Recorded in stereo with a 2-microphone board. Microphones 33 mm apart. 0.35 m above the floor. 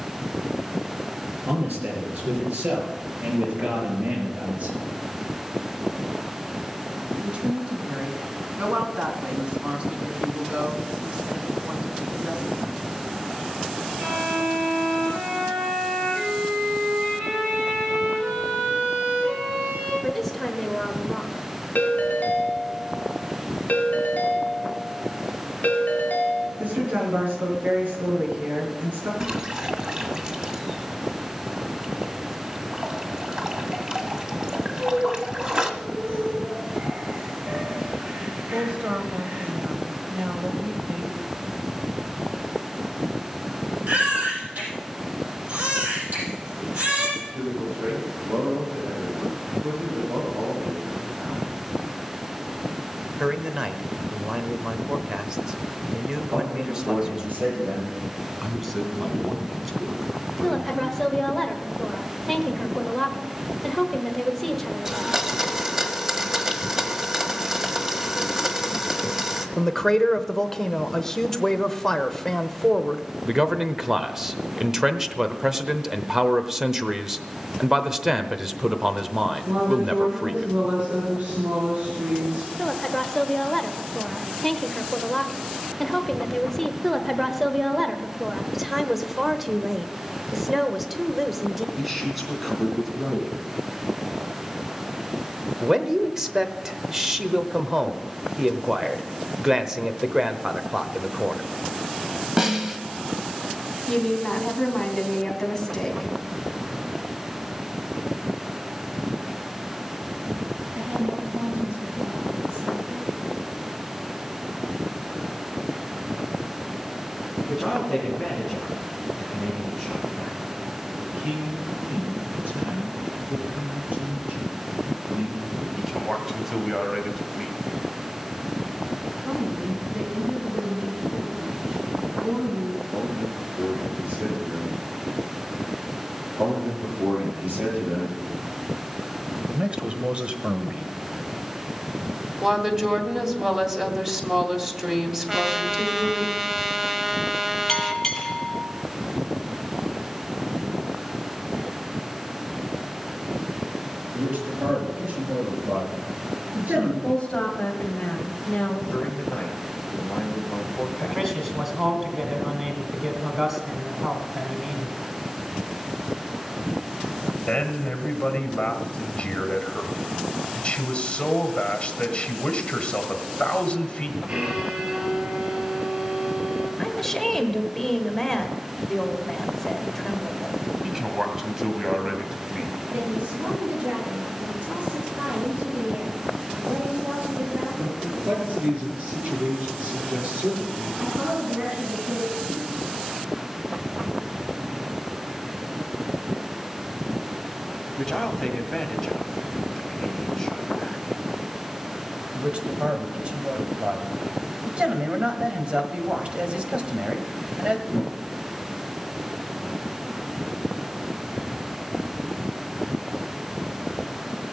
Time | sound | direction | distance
1.5 | a man speaking | 80° right | 6.5 m
7.2 | a woman speaking | 50° right (ahead or behind) | 2.5 m
14.0 | a violin | 85° right | 7 m
20.0 | a woman speaking | 5° left (ahead or behind) | 1.0 m
21.8 | a ringtone | 65° left (ahead or behind) | 2 m
26.6 | a woman speaking | 70° right (ahead or behind) | 5.5 m
29.2 | a splash | 25° right (ahead or behind) | 1.7 m
34.7 | laughter | 70° right (ahead or behind) | 6.5 m
38.5 | a woman speaking | 45° right (ahead or behind) | 1.8 m
43.9 | a baby crying | 70° right (ahead or behind) | 5.5 m
47.2 | a man speaking | 75° right (ahead or behind) | 7 m
53.2 | a man speaking | 25° right (ahead or behind) | 1.0 m
56.3 | a man speaking | 80° right | 7.5 m
58.4 | a man speaking | 10° right (ahead or behind) | 2.5 m
60.4 | a woman speaking | 5° left (ahead or behind) | 1.3 m
64.8 | a blender | 15° right (ahead or behind) | 1.4 m
69.6 | a woman speaking | 20° left (ahead or behind) | 0.8 m
73.2 | a man speaking | 10° right (ahead or behind) | 0.8 m
79.5 | a woman speaking | 70° right (ahead or behind) | 4 m
82.6 | a woman speaking | 15° left (ahead or behind) | 0.9 m
86.8 | a woman speaking | 5° right (ahead or behind) | 0.8 m
88.5 | a woman speaking | centre (ahead or behind) | 1.0 m
91.8 | a man speaking | 10° right (ahead or behind) | 4 m
95.6 | a man speaking | 15° right (ahead or behind) | 0.9 m
102.4 | a snare drum | 20° right (ahead or behind) | 1.3 m
103.9 | a woman speaking | 10° left (ahead or behind) | 2.5 m
110.8 | a woman speaking | 75° right (ahead or behind) | 7.5 m
117.5 | a man speaking | 5° right (ahead or behind) | 3 m
121.0 | a man speaking | 65° right (ahead or behind) | 6 m
125.8 | a man speaking | 15° right (ahead or behind) | 2.0 m
129.2 | a woman speaking | 35° right (ahead or behind) | 2.5 m
132.9 | a man speaking | 50° right (ahead or behind) | 6 m
136.3 | a man speaking | 70° right (ahead or behind) | 7 m
139.5 | a man speaking | 30° right (ahead or behind) | 1.2 m
142.4 | a woman speaking | 10° right (ahead or behind) | 1.8 m
145.3 | a trumpet | 10° right (ahead or behind) | 0.6 m
147.7 | a bell | 10° left (ahead or behind) | 3 m
154.1 | a man speaking | 70° right (ahead or behind) | 6 m
157.0 | a woman speaking | 30° left (ahead or behind) | 2.0 m
158.9 | a man speaking | 30° left (ahead or behind) | 1.8 m
161.0 | a man speaking | 20° right (ahead or behind) | 1.9 m
167.5 | a man speaking | 40° left (ahead or behind) | 1.9 m
174.3 | a violin | 40° right (ahead or behind) | 3 m
176.8 | a woman speaking | 15° left (ahead or behind) | 1.6 m
180.8 | a man speaking | 20° right (ahead or behind) | 1.9 m
182.9 | a woman speaking | 70° right (ahead or behind) | 6.5 m
187.8 | a man speaking | 65° right (ahead or behind) | 7 m
191.0 | a woman speaking | 35° right (ahead or behind) | 3.5 m
198.0 | a man speaking | 10° left (ahead or behind) | 2.5 m
202.3 | a man speaking | 40° right (ahead or behind) | 1.5 m
207.9 | a whoosh | 15° right (ahead or behind) | 3 m